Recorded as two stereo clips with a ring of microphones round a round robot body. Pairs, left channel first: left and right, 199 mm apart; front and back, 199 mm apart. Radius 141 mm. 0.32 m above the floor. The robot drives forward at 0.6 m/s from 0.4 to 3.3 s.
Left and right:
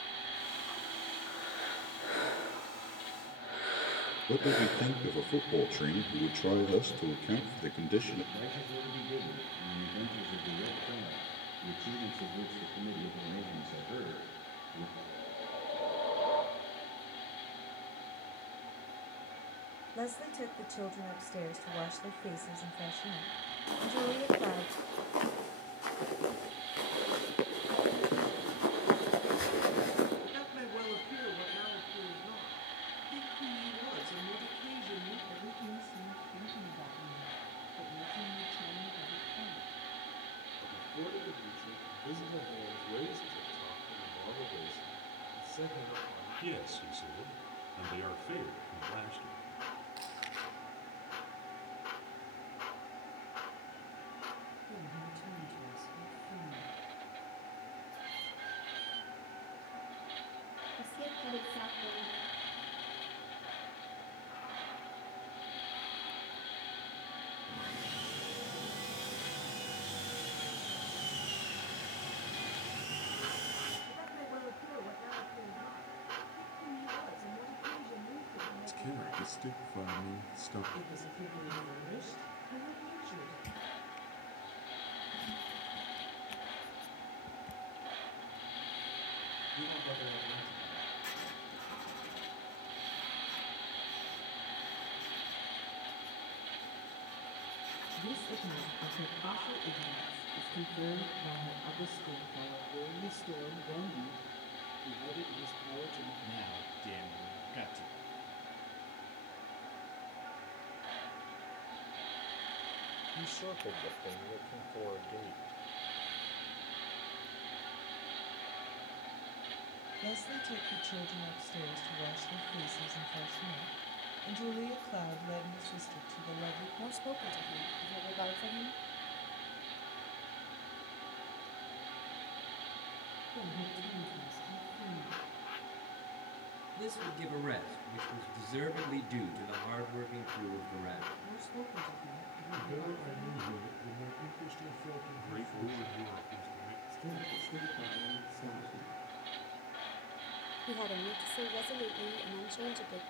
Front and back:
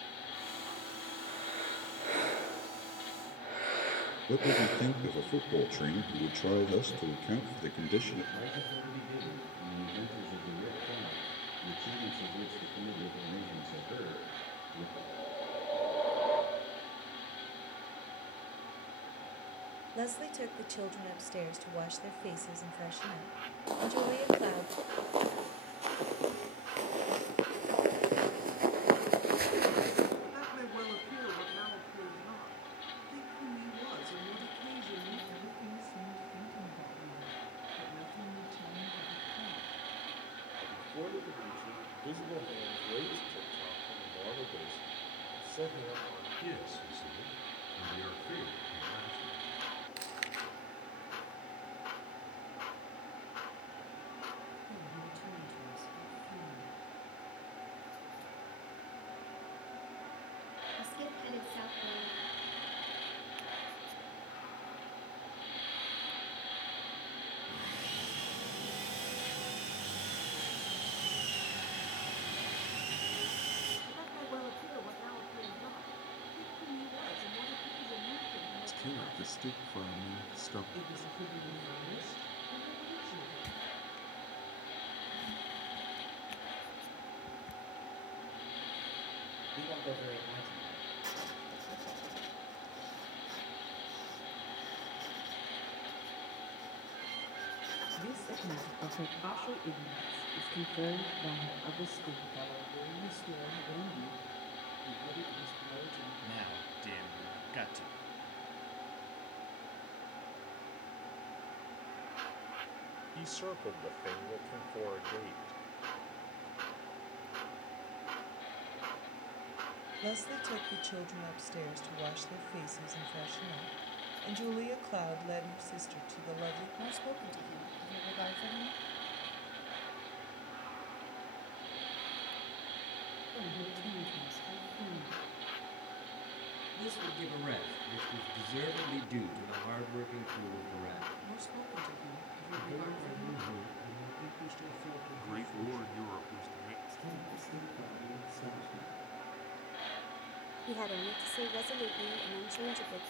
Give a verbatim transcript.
What would we think of a football trainer who would try thus to account for the condition of Leslie took the children upstairs to wash their faces and freshen up, and Julia Cloud visible hands raised to the top of the marble basin and set him on. Yes, he said, and they are filled and lasting. Then he returned to us with food. A skip headed southward. The stick finally stopped. It was a figure of the wrist and a picture. We won't go very much. This account of her partial ignorance is confirmed by her other schoolfellow, William Storm Grundy, who had it in his power to. Now, damn you, got to. He circled the thing looking for a gate. Leslie took the children upstairs to wash their faces and freshen up, and Julia Cloud led her sister to the lovely... More spoken to him. Have you ever regard for him? This would give a rest, which was deservedly due to the hard-working crew of the raft. More spoken to him. Great war in Europe was the next. He had only to say resolutely and unchangeably,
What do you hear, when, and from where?
1.3 s breathing: 125° left, 5.5 m; by 5.0 s 135° left, 6.5 m
4.3 s a man speaking: 45° left, 4.5 m
8.3 s a man speaking: 140° right, 5.5 m
15.0 s a whoosh: 90° left, 4 m
19.9 s a woman speaking: 165° left, 1.7 m
23.7 s footsteps: 115° left, 6.5 m; by 30.1 s 145° left, 4.5 m
30.2 s a woman speaking: 145° right, 4 m
35.3 s a woman speaking: 150° right, 2.5 m
40.6 s a man speaking: 115° left, 7.5 m
46.4 s a man speaking: 35° right, 2 m
50.0 s chewing: 165° right, 3 m
54.7 s a woman speaking: 150° right, 5 m
60.8 s a woman speaking: 160° left, 7 m
67.5 s sawing: 165° right, 8 m
73.9 s a woman speaking: 75° left, 3.5 m
78.6 s a man speaking: 70° left, 3 m
80.7 s a woman speaking: 145° right, 9 m
83.4 s a squeak: 35° left, 0.6 m
89.5 s a man speaking: 125° left, 8.5 m
91.0 s writing: 110° left, 3 m
98.0 s a woman speaking: 90° left, 6.5 m
102.7 s a man speaking: 30° left, 4.5 m
106.2 s a man speaking: 145° left, 2.5 m
113.2 s a man speaking: 90° left, 1.0 m
120.0 s a woman speaking: 140° left, 1.4 m
126.8 s a woman speaking: 35° left, 2.5 m
133.3 s a woman speaking: 110° left, 9.5 m
136.8 s a man speaking: 135° right, 3 m
141.2 s a woman speaking: 155° left, 3.5 m
142.6 s a man speaking: 150° right, 3 m
145.2 s a man speaking: 90° left, 3 m
146.8 s a man speaking: 155° left, 9 m
150.7 s a woman speaking: 60° left, 1.0 m